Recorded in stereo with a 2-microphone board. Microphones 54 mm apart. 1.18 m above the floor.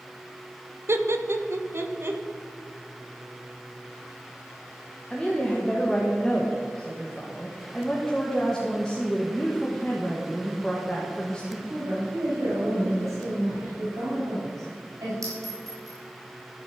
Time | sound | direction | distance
0.9 | laughter | 50° right (ahead or behind) | 0.9 m
5.1 | a woman speaking | 15° left (ahead or behind) | 1.4 m
11.7 | a woman speaking | 85° right | 5 m
15.2 | a clink | 80° right | 5 m